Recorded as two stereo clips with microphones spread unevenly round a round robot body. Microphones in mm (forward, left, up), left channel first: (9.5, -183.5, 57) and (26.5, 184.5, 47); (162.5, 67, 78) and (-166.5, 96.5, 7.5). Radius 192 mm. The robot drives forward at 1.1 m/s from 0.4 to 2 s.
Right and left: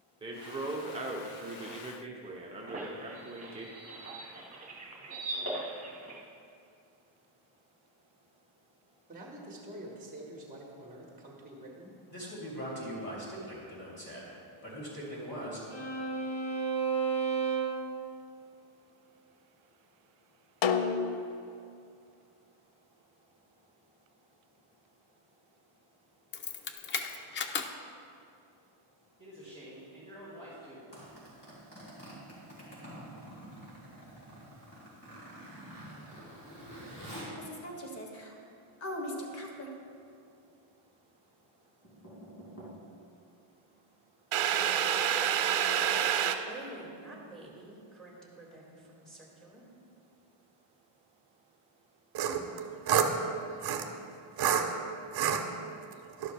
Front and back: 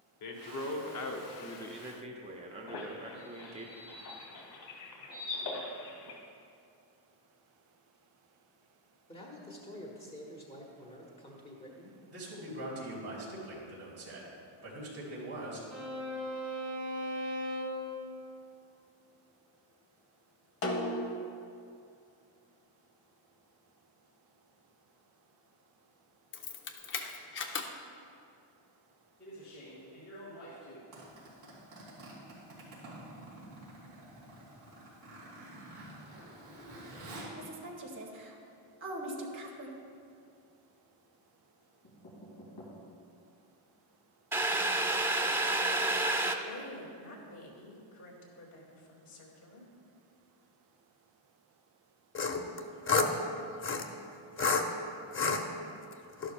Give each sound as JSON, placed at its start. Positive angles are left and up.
{"t": 0.2, "sound": "a man speaking", "azimuth_deg": 10, "distance_m": 1.6}
{"t": 2.7, "sound": "a squeak", "azimuth_deg": 15, "distance_m": 2.5}
{"t": 9.1, "sound": "a man speaking", "azimuth_deg": 70, "distance_m": 1.4}
{"t": 12.1, "sound": "a man speaking", "azimuth_deg": -155, "distance_m": 3.0}
{"t": 15.7, "sound": "a violin", "azimuth_deg": -115, "distance_m": 1.7}
{"t": 20.6, "sound": "a snare drum", "azimuth_deg": -65, "distance_m": 0.6}
{"t": 26.3, "sound": "keys jangling", "azimuth_deg": -55, "distance_m": 0.5}
{"t": 29.2, "sound": "a man speaking", "azimuth_deg": -20, "distance_m": 3.0}
{"t": 30.9, "sound": "a zipper", "azimuth_deg": -155, "distance_m": 3.5}
{"t": 37.4, "sound": "a woman speaking", "azimuth_deg": -145, "distance_m": 1.5}
{"t": 41.8, "sound": "knocking", "azimuth_deg": -40, "distance_m": 3.0}
{"t": 44.3, "sound": "boiling", "azimuth_deg": 90, "distance_m": 0.7}
{"t": 46.5, "sound": "a woman speaking", "azimuth_deg": -5, "distance_m": 2.0}
{"t": 52.1, "sound": "sawing", "azimuth_deg": 55, "distance_m": 0.8}